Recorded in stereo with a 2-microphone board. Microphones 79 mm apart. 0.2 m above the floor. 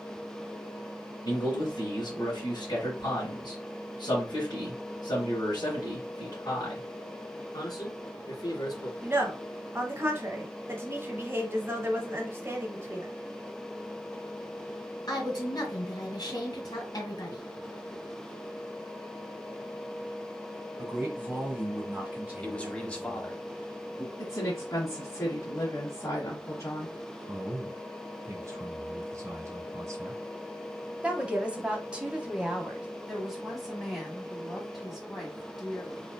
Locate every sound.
1.2 s a man speaking: 55° left (ahead or behind), 2 m
7.5 s a man speaking: 50° left (ahead or behind), 2 m
9.0 s a woman speaking: 30° right (ahead or behind), 1.1 m
15.1 s a woman speaking: 55° left (ahead or behind), 2.5 m
20.8 s a man speaking: 20° right (ahead or behind), 1.8 m
22.4 s a man speaking: 15° left (ahead or behind), 1.0 m
24.2 s a woman speaking: 40° left (ahead or behind), 1.3 m
27.3 s a man speaking: 35° right (ahead or behind), 1.9 m
31.0 s a woman speaking: 15° right (ahead or behind), 1.0 m
33.1 s a woman speaking: centre (ahead or behind), 1.7 m